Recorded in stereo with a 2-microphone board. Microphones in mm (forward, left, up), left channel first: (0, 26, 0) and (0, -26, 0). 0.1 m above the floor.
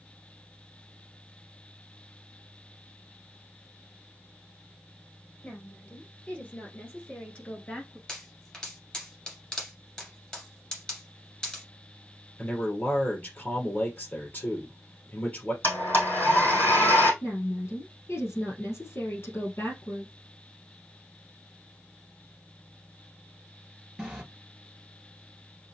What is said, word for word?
Now, madam, it is not necessary to go backwards. And there were large, calm lakes there, too, in which what... Now, madam, it is not necessary to go backward.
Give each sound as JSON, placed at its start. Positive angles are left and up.
{"t": 5.4, "sound": "a woman speaking", "side_deg": 30, "distance_m": 2.5}
{"t": 8.1, "sound": "a pop", "side_deg": 15, "distance_m": 2.0}
{"t": 12.4, "sound": "a man speaking", "side_deg": 30, "distance_m": 1.9}
{"t": 15.6, "sound": "a blender", "side_deg": 40, "distance_m": 3.0}
{"t": 17.2, "sound": "a woman speaking", "side_deg": 55, "distance_m": 2.0}
{"t": 24.0, "sound": "a running tap", "side_deg": -10, "distance_m": 1.2}